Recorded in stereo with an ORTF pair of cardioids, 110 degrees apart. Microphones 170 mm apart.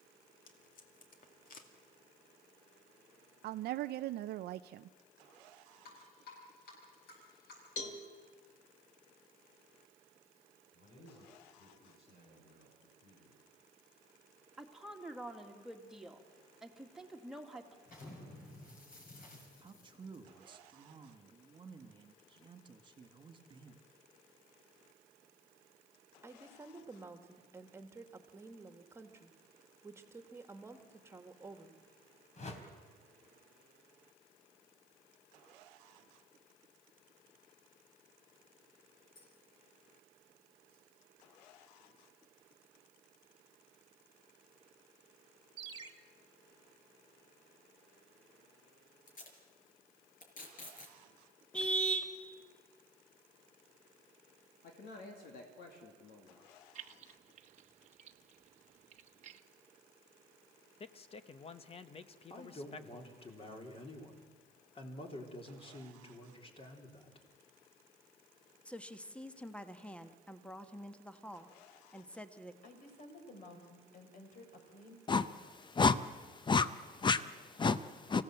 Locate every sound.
0.5 s tape being pulled: 55° left, 2.5 m
3.4 s a woman speaking: 70° right, 0.6 m
5.8 s dripping: 70° left, 8.5 m
7.8 s a cowbell: 50° left, 2 m
10.7 s a man speaking: 70° left, 9.5 m
14.6 s a woman speaking: 5° right, 2 m
17.9 s an explosion: 55° left, 6.5 m
19.6 s a man speaking: 30° right, 2 m
26.2 s a woman speaking: 15° right, 2 m
32.4 s a whoosh: 40° left, 3 m
39.1 s tapping: 60° left, 8 m
45.6 s a ringtone: 25° right, 1.7 m
49.1 s tape being pulled: 50° left, 5 m
51.5 s a car horn: 5° left, 2 m
54.6 s a man speaking: 70° left, 2.5 m
56.8 s keys jangling: 40° right, 1.2 m
60.8 s a man speaking: 35° left, 0.9 m
62.3 s a man speaking: 30° left, 3.5 m
68.7 s a woman speaking: 5° left, 1.3 m
72.6 s a woman speaking: 50° left, 4.5 m
75.1 s a whoosh: 25° left, 0.6 m